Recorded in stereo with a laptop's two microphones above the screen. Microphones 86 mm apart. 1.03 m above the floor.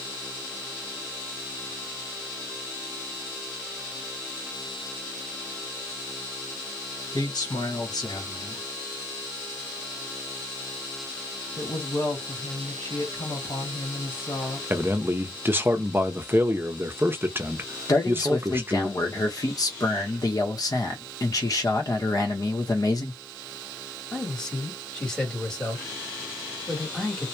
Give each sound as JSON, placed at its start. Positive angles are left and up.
{"t": 7.1, "sound": "a man speaking", "side_deg": 50, "distance_m": 1.3}
{"t": 11.6, "sound": "a woman speaking", "side_deg": 55, "distance_m": 1.3}
{"t": 14.7, "sound": "a man speaking", "side_deg": -25, "distance_m": 0.7}
{"t": 17.9, "sound": "a man speaking", "side_deg": 45, "distance_m": 1.0}
{"t": 24.1, "sound": "a man speaking", "side_deg": 10, "distance_m": 1.7}